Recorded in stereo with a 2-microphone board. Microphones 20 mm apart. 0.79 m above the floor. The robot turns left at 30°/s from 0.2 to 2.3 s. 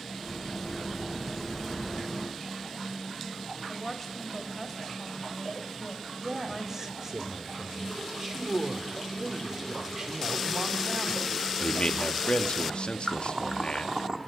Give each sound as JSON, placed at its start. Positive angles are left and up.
{"t": 3.7, "sound": "a woman speaking", "side_deg": 5, "distance_m": 3.0}
{"t": 6.2, "sound": "a man speaking", "side_deg": -25, "distance_m": 2.5}
{"t": 11.6, "sound": "a man speaking", "side_deg": 60, "distance_m": 1.2}
{"t": 13.1, "sound": "boiling", "side_deg": -30, "distance_m": 1.4}